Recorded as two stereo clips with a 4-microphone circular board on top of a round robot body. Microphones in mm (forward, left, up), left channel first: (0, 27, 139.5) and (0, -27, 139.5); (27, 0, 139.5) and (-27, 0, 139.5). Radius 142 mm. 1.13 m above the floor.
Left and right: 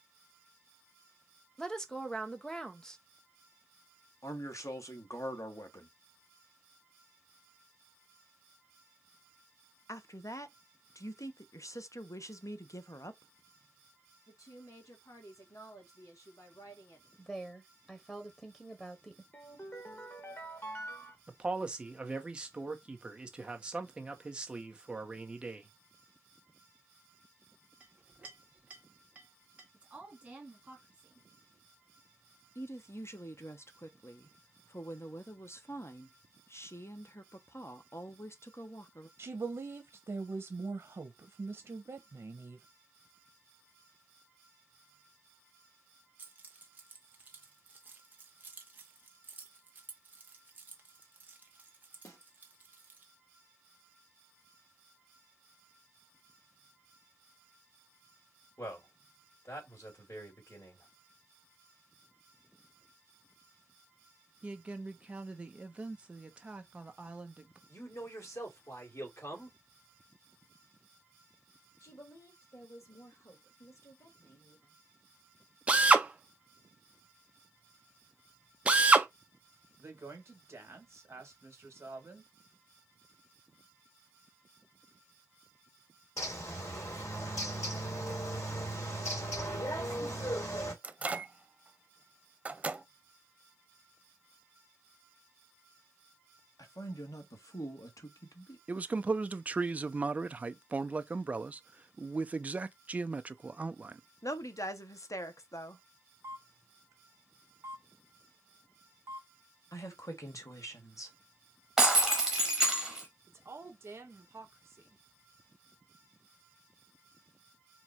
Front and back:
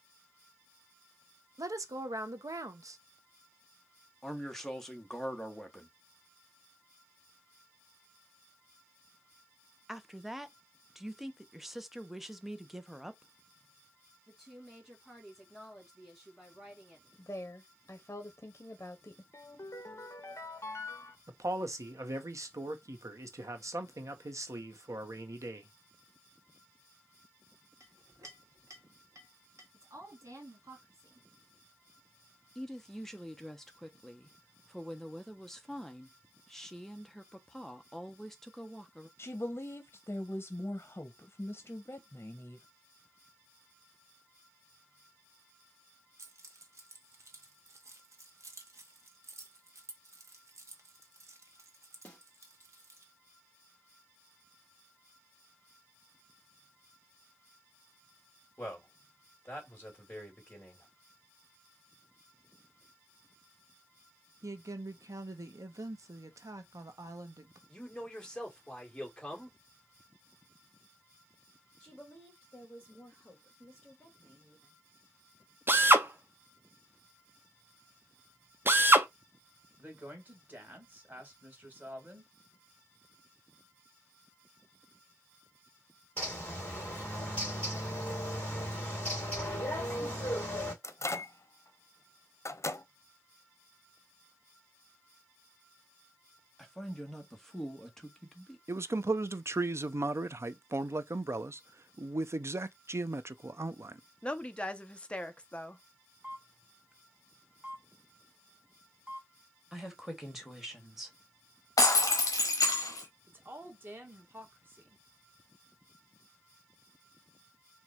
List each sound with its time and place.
1.6 s a woman speaking: 170° left, 0.7 m
4.2 s a man speaking: 80° left, 1.2 m
9.9 s a woman speaking: 95° left, 0.7 m
14.3 s a woman speaking: 90° left, 2 m
17.2 s a woman speaking: 25° left, 0.9 m
19.3 s a ringtone: 40° left, 0.9 m
21.3 s a man speaking: 160° right, 1.0 m
27.8 s a clink: 155° right, 1.4 m
29.7 s a woman speaking: 160° right, 2 m
32.5 s a woman speaking: 80° left, 0.7 m
39.2 s a woman speaking: 55° right, 0.6 m
46.2 s keys jangling: 150° right, 1.0 m
52.0 s a snare drum: 70° left, 1.7 m
58.6 s a man speaking: 60° left, 2 m
64.4 s a woman speaking: 160° right, 0.8 m
67.7 s a man speaking: 75° left, 2.5 m
71.8 s a woman speaking: 65° left, 2 m
75.7 s a drill: 150° right, 0.9 m
79.8 s a woman speaking: 125° right, 1.7 m
86.2 s a bird: 65° left, 2.5 m
90.8 s a microwave: 25° right, 0.6 m
96.6 s a man speaking: 80° left, 1.1 m
98.7 s a man speaking: 150° right, 0.5 m
104.2 s a woman speaking: 70° left, 0.6 m
106.2 s a camera shutter: 115° right, 1.1 m
109.7 s a woman speaking: 90° left, 1.8 m
111.8 s breaking glass: 5° right, 0.7 m
113.3 s a woman speaking: 130° right, 1.4 m